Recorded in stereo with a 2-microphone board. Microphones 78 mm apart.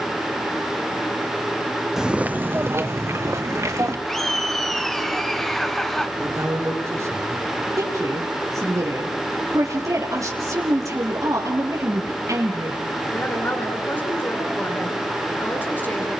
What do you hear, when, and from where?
2.0 s footsteps: 5° right (ahead or behind), 0.6 m; by 4.0 s 45° right (ahead or behind), 2 m
4.0 s laughter: 5° left (ahead or behind), 1.8 m
6.2 s a man speaking: 35° right (ahead or behind), 10 m
7.8 s a woman speaking: 40° right (ahead or behind), 5.5 m
13.1 s a woman speaking: 30° left (ahead or behind), 3 m